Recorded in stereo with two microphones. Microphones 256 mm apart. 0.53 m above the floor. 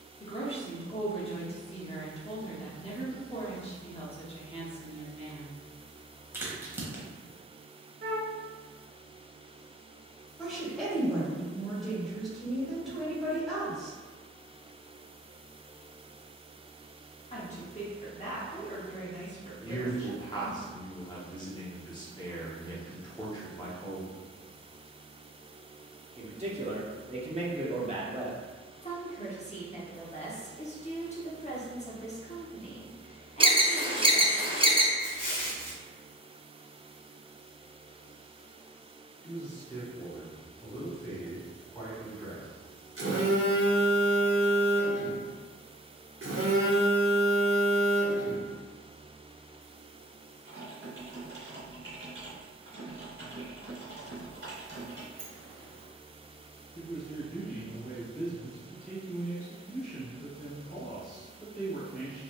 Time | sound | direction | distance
0.2 | a woman speaking | 20° left (ahead or behind) | 0.9 m
6.3 | a crack | 10° right (ahead or behind) | 0.9 m
8.0 | a flute | 50° right (ahead or behind) | 0.5 m
10.4 | a woman speaking | centre (ahead or behind) | 1.7 m
17.3 | a woman speaking | 25° left (ahead or behind) | 0.9 m
19.6 | a man speaking | 15° left (ahead or behind) | 0.9 m
26.2 | a man speaking | 25° right (ahead or behind) | 0.8 m
28.8 | a woman speaking | 25° left (ahead or behind) | 0.8 m
33.4 | an alarm | 20° right (ahead or behind) | 0.5 m
35.0 | an explosion | 20° right (ahead or behind) | 1.5 m
39.2 | a man speaking | 5° left (ahead or behind) | 1.8 m
43.0 | a phone buzzing | 55° right (ahead or behind) | 1.1 m
50.5 | typing on a keyboard | 50° right (ahead or behind) | 1.6 m
55.1 | a sliding door | 75° right (ahead or behind) | 0.7 m
56.8 | a man speaking | 35° left (ahead or behind) | 1.7 m